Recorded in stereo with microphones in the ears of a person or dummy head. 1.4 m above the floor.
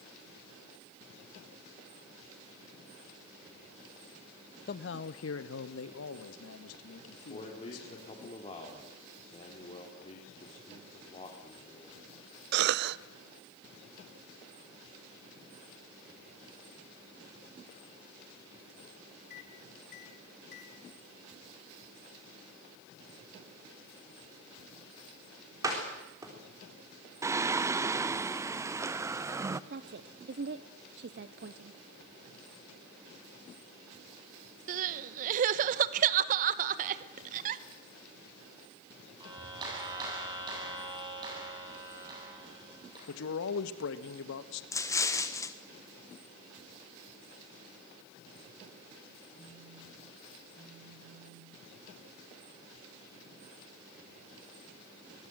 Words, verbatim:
Somehow, here at home, they always manage to make you feel... For at least a couple of hours, Samuel leaves the streets of Mockingbird. That's it, isn't it? She said, pointing. But you were always bragging about...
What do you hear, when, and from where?
4.7 s a man speaking: 40° left (ahead or behind), 0.7 m; by 8.3 s 85° left, 4 m
7.3 s a man speaking: 35° left (ahead or behind), 3.5 m
12.5 s a cough: 60° right (ahead or behind), 0.7 m
19.3 s a microwave: 50° left (ahead or behind), 2 m
25.6 s a door slam: 20° right (ahead or behind), 3.5 m
27.2 s singing: 15° right (ahead or behind), 0.6 m
29.7 s a woman speaking: 55° right (ahead or behind), 0.8 m
34.7 s crying: 45° right (ahead or behind), 1.0 m
39.2 s a clap: 20° right (ahead or behind), 8 m
43.1 s a man speaking: 60° left (ahead or behind), 1.5 m
44.7 s an explosion: 10° left (ahead or behind), 0.8 m
49.4 s a phone buzzing: 25° right (ahead or behind), 3.5 m